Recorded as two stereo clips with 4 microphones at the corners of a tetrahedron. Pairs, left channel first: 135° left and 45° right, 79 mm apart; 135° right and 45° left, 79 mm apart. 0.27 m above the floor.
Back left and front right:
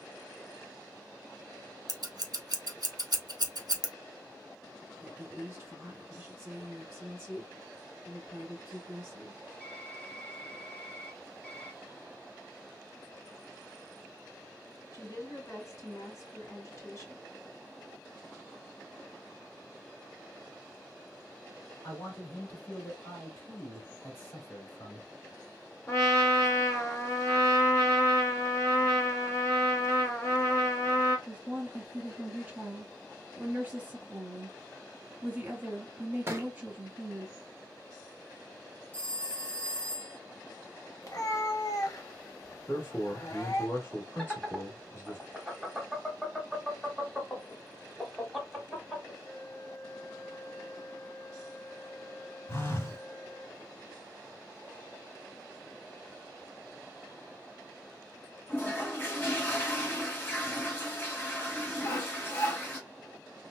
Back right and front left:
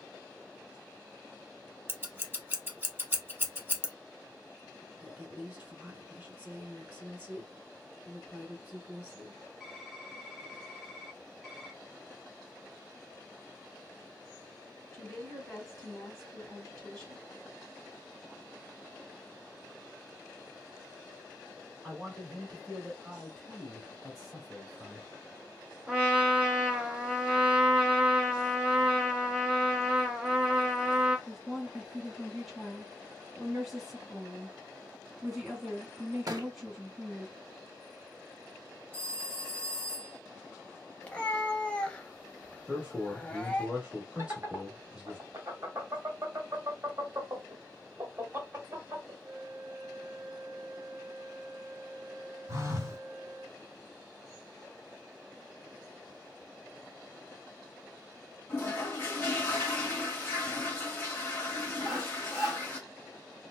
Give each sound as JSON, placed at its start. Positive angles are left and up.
{"t": 1.9, "sound": "scissors", "azimuth_deg": -15, "distance_m": 0.7}
{"t": 5.0, "sound": "a woman speaking", "azimuth_deg": -5, "distance_m": 1.3}
{"t": 9.6, "sound": "typing on a keyboard", "azimuth_deg": 120, "distance_m": 0.8}
{"t": 14.9, "sound": "a woman speaking", "azimuth_deg": 140, "distance_m": 1.7}
{"t": 21.8, "sound": "a man speaking", "azimuth_deg": 150, "distance_m": 1.5}
{"t": 25.9, "sound": "a trumpet", "azimuth_deg": 115, "distance_m": 1.1}
{"t": 31.3, "sound": "a woman speaking", "azimuth_deg": -40, "distance_m": 1.2}
{"t": 36.3, "sound": "a thud", "azimuth_deg": 10, "distance_m": 0.6}
{"t": 38.9, "sound": "a phone ringing", "azimuth_deg": -165, "distance_m": 0.8}
{"t": 41.0, "sound": "a cat meowing", "azimuth_deg": 155, "distance_m": 0.5}
{"t": 42.7, "sound": "a man speaking", "azimuth_deg": 105, "distance_m": 1.1}
{"t": 44.2, "sound": "laughter", "azimuth_deg": 50, "distance_m": 1.2}
{"t": 49.2, "sound": "a flute", "azimuth_deg": 65, "distance_m": 0.5}
{"t": 52.5, "sound": "a phone buzzing", "azimuth_deg": 85, "distance_m": 1.4}
{"t": 58.5, "sound": "a toilet flushing", "azimuth_deg": 180, "distance_m": 1.2}
{"t": 61.8, "sound": "sawing", "azimuth_deg": 120, "distance_m": 1.7}